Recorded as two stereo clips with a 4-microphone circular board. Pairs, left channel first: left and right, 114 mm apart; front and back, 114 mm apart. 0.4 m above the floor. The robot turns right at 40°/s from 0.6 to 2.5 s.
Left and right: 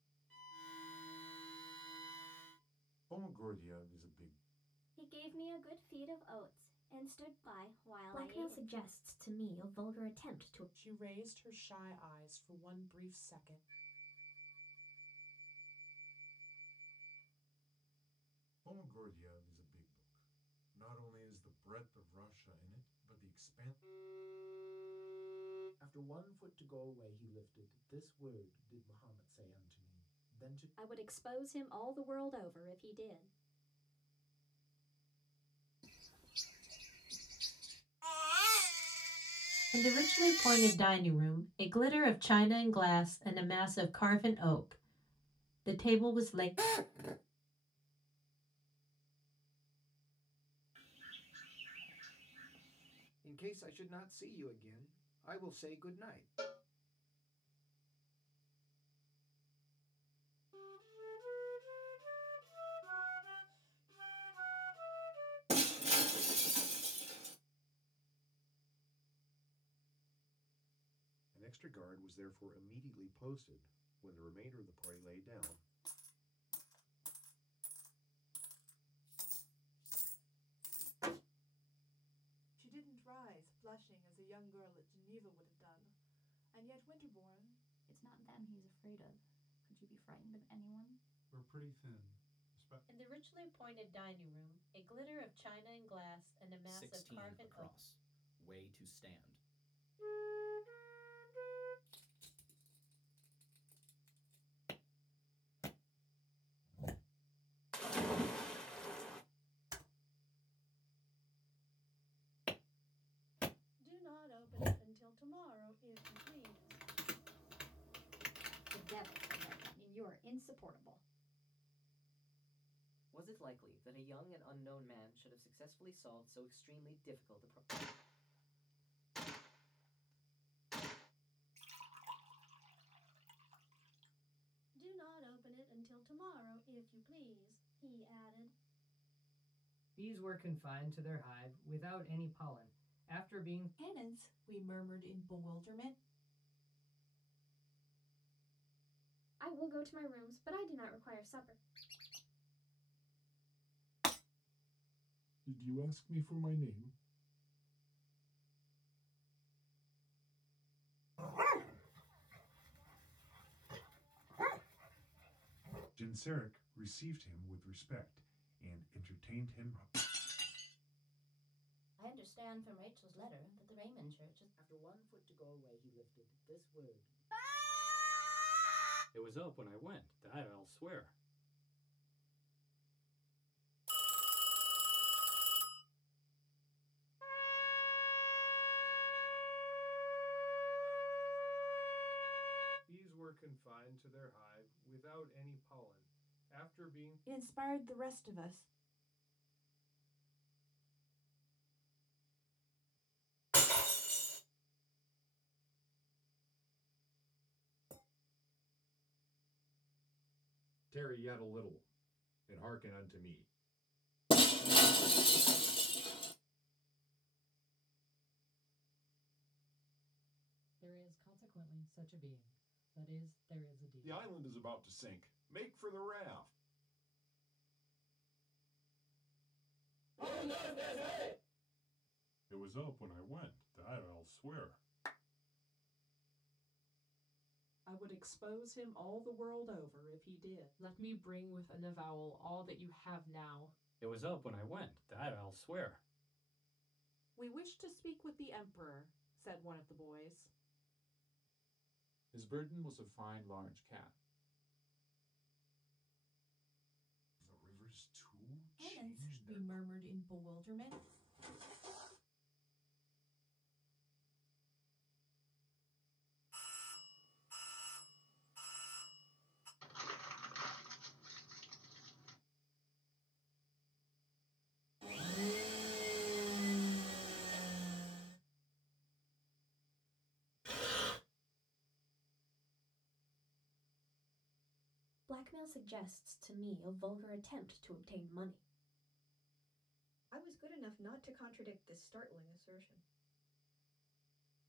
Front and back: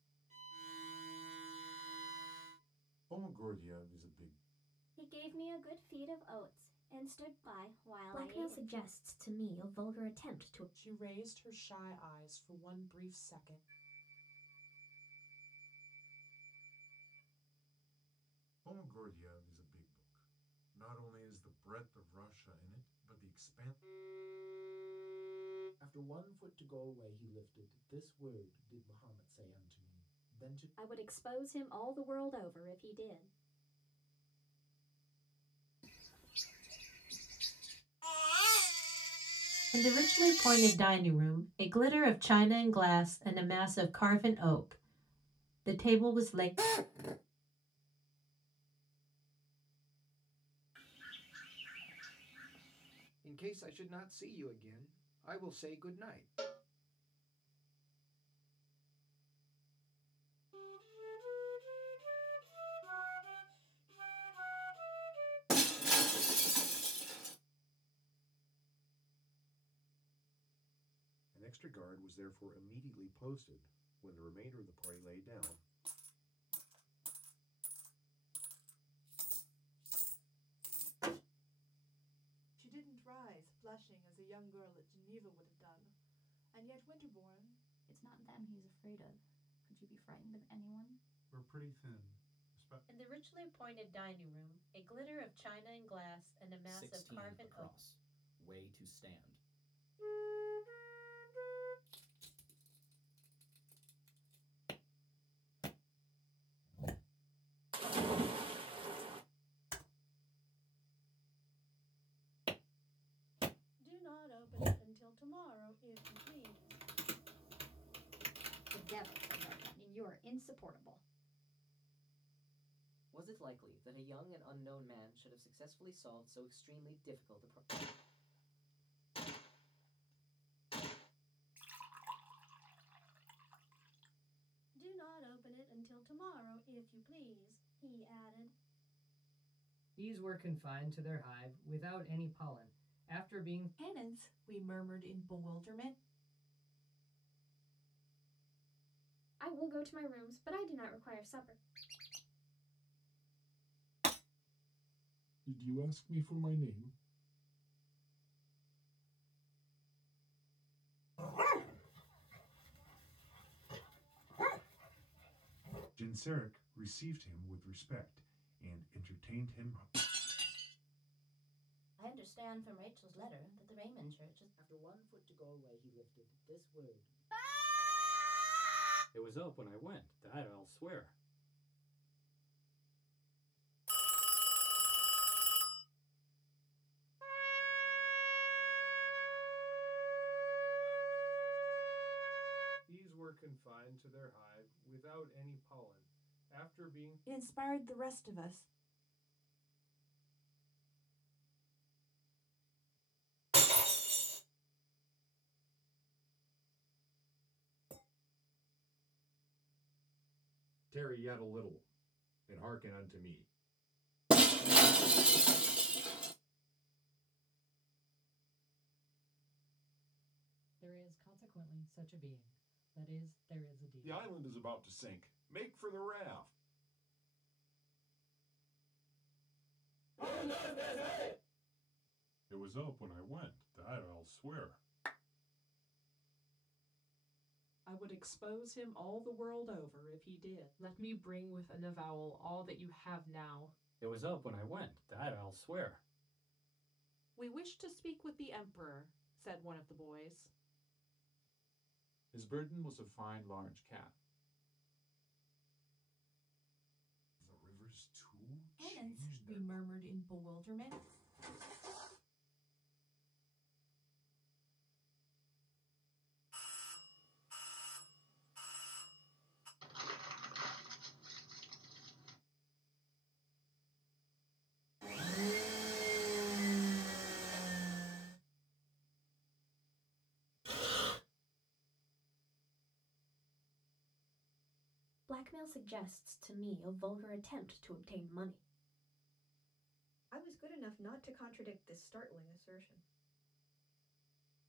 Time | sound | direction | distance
0.3 | a violin | 170° left | 1.0 m
3.1 | a man speaking | 170° left | 1.4 m
5.0 | a woman speaking | 145° left | 1.4 m
8.1 | a woman speaking | 35° left | 1.3 m
10.8 | a woman speaking | 35° right | 1.0 m
13.7 | a flute | 120° right | 0.7 m
18.6 | a man speaking | 100° right | 1.7 m
23.8 | a violin | 110° left | 1.2 m
25.8 | a man speaking | straight behind | 1.6 m
30.8 | a woman speaking | straight ahead | 0.8 m
35.8 | a bird | 70° right | 0.8 m
38.0 | a baby crying | 30° right | 1.3 m
39.7 | a woman speaking | 130° left | 1.4 m
46.6 | a drill | 150° right | 1.1 m
50.8 | a bird | 85° right | 0.7 m
53.2 | a man speaking | 125° left | 0.8 m
56.4 | a cowbell | 105° right | 1.3 m
60.5 | a flute | 140° right | 0.7 m
65.5 | breaking glass | 95° right | 1.0 m
71.3 | a man speaking | 5° left | 0.8 m
74.8 | a dropped coin | 145° left | 0.8 m
81.0 | a door slam | 135° right | 0.7 m
82.6 | a woman speaking | 140° right | 1.2 m
87.9 | a woman speaking | 40° left | 1.1 m
91.3 | a man speaking | 105° right | 1.9 m
92.9 | a woman speaking | 105° right | 1.5 m
96.7 | a man speaking | 175° left | 0.9 m
100.0 | a flute | 150° right | 0.6 m
101.9 | crushing | 145° left | 1.4 m
104.7 | a clap | 40° left | 0.7 m
107.7 | a splash | 170° left | 0.7 m
109.7 | typing on a keyboard | 55° right | 1.7 m
112.5 | a clap | 165° left | 1.1 m
113.8 | a woman speaking | 50° right | 1.5 m
116.0 | typing on a keyboard | 170° right | 0.6 m
118.7 | a woman speaking | 70° right | 1.0 m
123.1 | a man speaking | 155° left | 1.0 m
127.7 | a gunshot | 5° left | 0.5 m
131.6 | a splash | 105° right | 0.6 m
134.7 | a woman speaking | 55° right | 1.5 m
140.0 | a man speaking | 155° right | 1.6 m
143.8 | a woman speaking | 75° left | 1.2 m
149.4 | a woman speaking | 90° right | 1.4 m
151.8 | a squeak | 95° left | 1.3 m
154.0 | breaking glass | 175° left | 1.3 m
155.5 | a man speaking | 145° right | 1.5 m
161.2 | a dog barking | 40° right | 1.1 m
166.0 | a man speaking | 170° right | 1.3 m
169.9 | dishes clattering | 150° left | 1.3 m
172.0 | a woman speaking | 125° right | 1.4 m
174.6 | a man speaking | 155° left | 1.2 m
177.3 | a shout | 125° right | 0.8 m
179.1 | a man speaking | 5° right | 0.8 m
183.9 | a phone ringing | 70° right | 0.8 m
187.2 | a trumpet | 140° left | 0.6 m
192.9 | a man speaking | 170° left | 0.9 m
197.3 | a woman speaking | 35° right | 0.8 m
203.5 | breaking glass | 160° left | 1.3 m
207.9 | a clink | 140° right | 1.2 m
210.9 | a man speaking | 135° left | 1.7 m
214.3 | breaking glass | 100° left | 0.6 m
220.8 | a man speaking | 85° right | 1.7 m
224.0 | a man speaking | 125° right | 1.1 m
230.2 | a shout | 70° right | 1.1 m
232.5 | a man speaking | 140° left | 1.3 m
235.1 | a clap | 65° left | 0.6 m
237.9 | a woman speaking | 80° right | 1.2 m
240.8 | a woman speaking | 65° left | 1.2 m
244.0 | a man speaking | 170° left | 1.0 m
247.4 | a woman speaking | 80° left | 0.8 m
252.3 | a man speaking | 70° right | 1.2 m
257.4 | a man speaking | 5° left | 1.3 m
258.8 | a woman speaking | 105° right | 1.9 m
260.8 | crushing | 120° right | 1.4 m
266.5 | a doorbell | 60° left | 1.2 m
269.8 | crumpling | 160° left | 1.9 m
275.0 | a blender | 120° right | 1.3 m
280.6 | breathing | 170° left | 1.3 m
285.3 | a woman speaking | 110° right | 1.2 m
290.3 | a woman speaking | 70° right | 1.4 m